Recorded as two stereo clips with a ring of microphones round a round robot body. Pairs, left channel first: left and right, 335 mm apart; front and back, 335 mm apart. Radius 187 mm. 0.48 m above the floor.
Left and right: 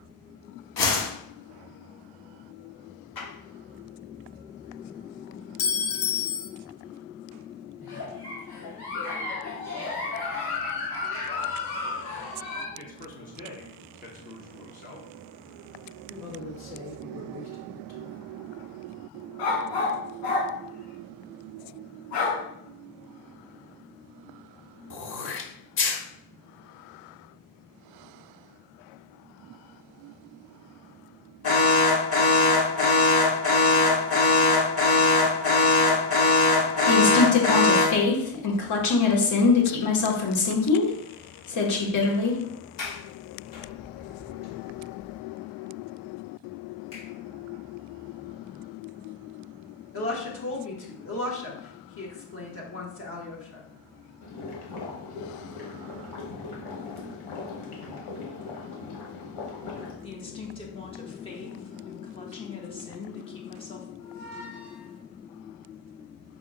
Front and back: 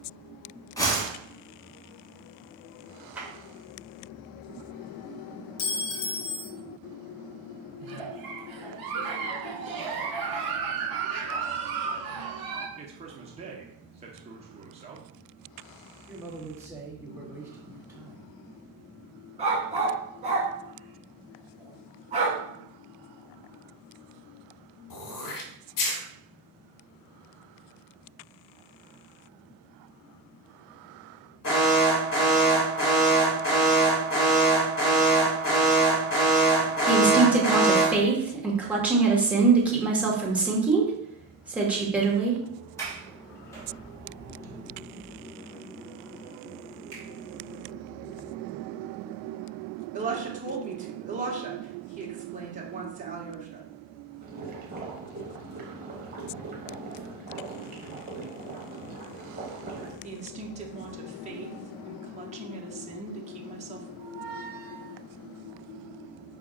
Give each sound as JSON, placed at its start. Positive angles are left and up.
{"t": 0.8, "sound": "a whoosh", "azimuth_deg": 80, "distance_m": 1.0}
{"t": 3.1, "sound": "a clap", "azimuth_deg": 95, "distance_m": 1.9}
{"t": 5.6, "sound": "a clink", "azimuth_deg": 40, "distance_m": 0.6}
{"t": 7.8, "sound": "a giggle", "azimuth_deg": 155, "distance_m": 1.4}
{"t": 12.8, "sound": "a man speaking", "azimuth_deg": 125, "distance_m": 0.8}
{"t": 16.1, "sound": "a man speaking", "azimuth_deg": 100, "distance_m": 1.7}
{"t": 19.4, "sound": "a dog barking", "azimuth_deg": 110, "distance_m": 1.2}
{"t": 24.9, "sound": "throat clearing", "azimuth_deg": 35, "distance_m": 0.8}
{"t": 31.4, "sound": "an alarm", "azimuth_deg": 40, "distance_m": 1.4}
{"t": 36.9, "sound": "a woman speaking", "azimuth_deg": 95, "distance_m": 1.2}
{"t": 42.8, "sound": "a sliding door", "azimuth_deg": 80, "distance_m": 2.0}
{"t": 46.9, "sound": "a finger snap", "azimuth_deg": 145, "distance_m": 2.0}
{"t": 49.9, "sound": "a woman speaking", "azimuth_deg": 120, "distance_m": 1.2}
{"t": 54.2, "sound": "boiling", "azimuth_deg": 115, "distance_m": 1.4}
{"t": 60.0, "sound": "a woman speaking", "azimuth_deg": 140, "distance_m": 0.7}
{"t": 64.0, "sound": "a squeak", "azimuth_deg": 125, "distance_m": 2.5}